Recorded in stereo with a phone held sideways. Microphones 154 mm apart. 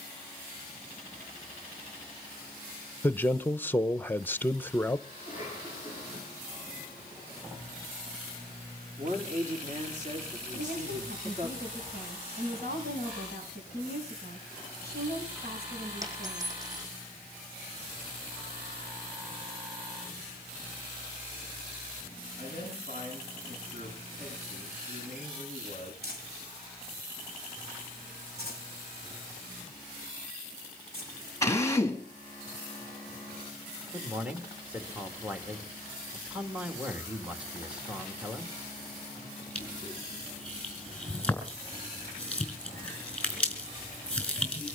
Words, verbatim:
The gentle soul had stood throughout. One aged man says that he sees the book and was all been over about fifteen years ago. She moved faster than before. I then find Mister Pegsy remained where he was. Good morning, said Paul politely. Upon my word, you must be a strong fellow.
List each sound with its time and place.
3.0 s a man speaking: 10° left (ahead or behind), 0.7 m
5.1 s a cough: 35° right (ahead or behind), 7 m
9.0 s a man speaking: 50° right (ahead or behind), 4 m
10.5 s a woman speaking: 80° right, 6 m
16.0 s a dropped coin: 20° right (ahead or behind), 6 m
22.4 s a man speaking: 75° right (ahead or behind), 9 m
26.0 s crumpling: 85° right, 6 m
31.4 s a drill: 15° left (ahead or behind), 2.5 m
33.9 s a man speaking: 5° right (ahead or behind), 2 m
39.5 s crushing: 5° left (ahead or behind), 4.5 m